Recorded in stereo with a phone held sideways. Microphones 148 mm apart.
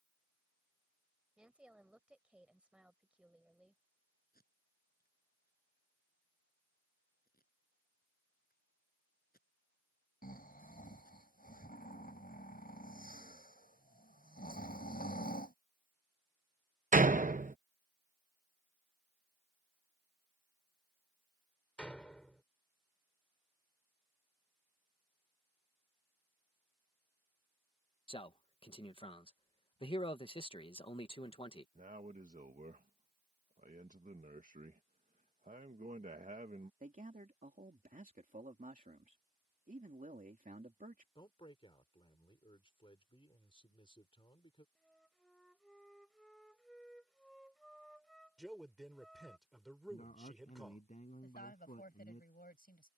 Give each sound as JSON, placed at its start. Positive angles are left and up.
{"t": 1.4, "sound": "a woman speaking", "side_deg": -5}
{"t": 4.3, "sound": "tape being pulled", "side_deg": 85}
{"t": 10.2, "sound": "snoring", "side_deg": 70}
{"t": 16.9, "sound": "a door slam", "side_deg": -65}
{"t": 21.8, "sound": "a door slam", "side_deg": 10}
{"t": 28.1, "sound": "a man speaking", "side_deg": 40}
{"t": 31.8, "sound": "a man speaking", "side_deg": -60}
{"t": 36.8, "sound": "a man speaking", "side_deg": -65}
{"t": 41.1, "sound": "a man speaking", "side_deg": 35}
{"t": 44.8, "sound": "a flute", "side_deg": 0}
{"t": 48.4, "sound": "a man speaking", "side_deg": -5}
{"t": 49.9, "sound": "a man speaking", "side_deg": 55}
{"t": 51.2, "sound": "a woman speaking", "side_deg": 80}